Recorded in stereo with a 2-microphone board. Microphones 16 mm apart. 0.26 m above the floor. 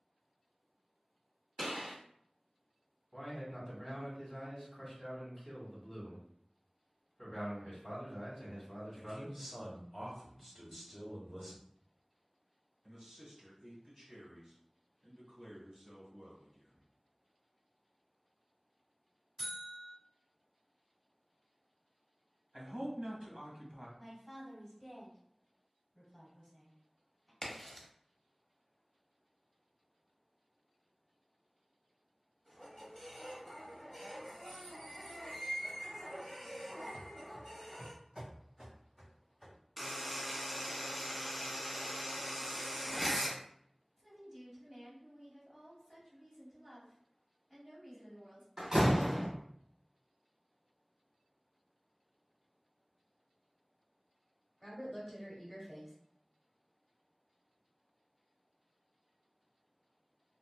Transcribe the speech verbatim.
Why had not the brown of his eyes crushed out and killed the blue? For brown were his father's eyes and his father's brothers. The king's son often stood still and listened. And the sister ate the cherries and declared herself well again. I hope not to occupy... My father is dead, replied Jose. Something due to the man whom we have all such reason to love, and no reason in the world. Robert looked at her eager face.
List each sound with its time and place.
1.6 s a gunshot: 20° right (ahead or behind), 1.8 m
3.1 s a man speaking: 15° left (ahead or behind), 1.6 m
8.9 s a man speaking: 20° right (ahead or behind), 0.9 m
12.8 s a man speaking: 35° right (ahead or behind), 1.5 m
19.4 s a buzzer: 15° right (ahead or behind), 1.9 m
22.5 s a man speaking: 45° right (ahead or behind), 1.4 m
24.0 s a man speaking: centre (ahead or behind), 1.1 m
27.4 s a crack: 30° left (ahead or behind), 0.6 m
32.5 s a squeak: 30° left (ahead or behind), 0.7 m
36.9 s running footsteps: 55° right (ahead or behind), 0.5 m; by 39.6 s 10° right (ahead or behind), 1.9 m
39.8 s a buzzer: 5° right (ahead or behind), 0.7 m
44.0 s a woman speaking: 15° right (ahead or behind), 1.3 m
48.6 s a door slam: 35° right (ahead or behind), 1.1 m
54.6 s a woman speaking: centre (ahead or behind), 0.9 m